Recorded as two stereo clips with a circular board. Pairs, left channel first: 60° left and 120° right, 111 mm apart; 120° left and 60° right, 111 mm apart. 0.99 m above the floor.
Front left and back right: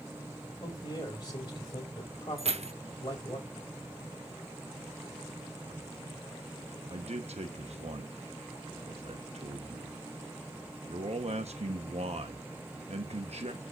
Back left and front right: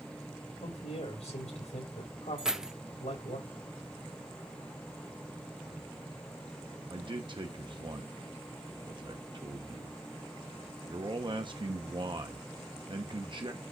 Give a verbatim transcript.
Pierre seems to think that property, like what? I did take his life, as I told you. You're all asking why, and conjecturing.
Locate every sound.
0.6 s a man speaking: 110° left, 5 m
2.4 s keys jangling: 145° right, 0.6 m
6.9 s a man speaking: 105° right, 1.0 m